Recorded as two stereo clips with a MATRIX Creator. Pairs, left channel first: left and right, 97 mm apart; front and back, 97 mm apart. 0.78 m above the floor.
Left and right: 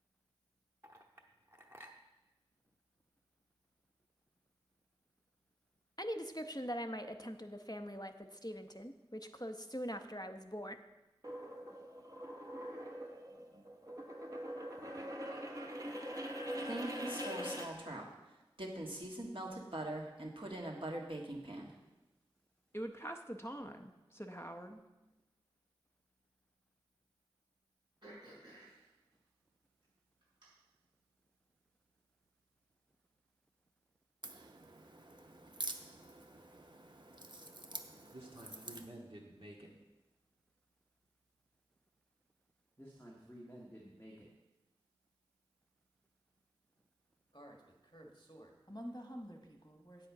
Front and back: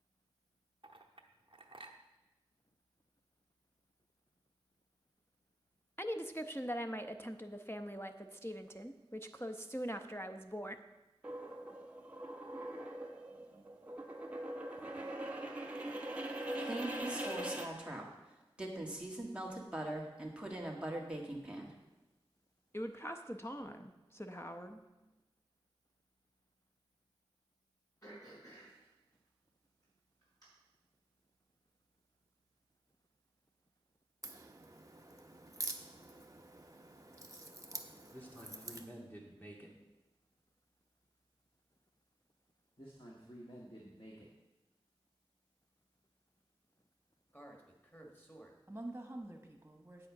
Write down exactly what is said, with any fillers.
Any description that I might attempt of the family life at Steventon, which closed soon after I was born, clean and store small trout. Dip in seasoned melted butter and put in a buttered baking pan. It would pass the time, said Howard. This time three men didn't make it. This time three men didn't make it. Guards with curved swords. Among the humbler people were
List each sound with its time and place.
0.8 s a clink: 150° right, 0.9 m
6.0 s a woman speaking: 60° left, 0.6 m
11.2 s a dropped coin: 115° right, 1.0 m
16.6 s a woman speaking: 105° right, 1.5 m
22.7 s a woman speaking: 45° left, 0.6 m
28.0 s throat clearing: 50° right, 5 m
34.2 s a crack: 125° right, 0.6 m
38.1 s a man speaking: 70° right, 1.8 m
42.8 s a man speaking: 25° left, 1.2 m
47.3 s a man speaking: 65° left, 1.5 m
48.7 s a woman speaking: 120° left, 0.9 m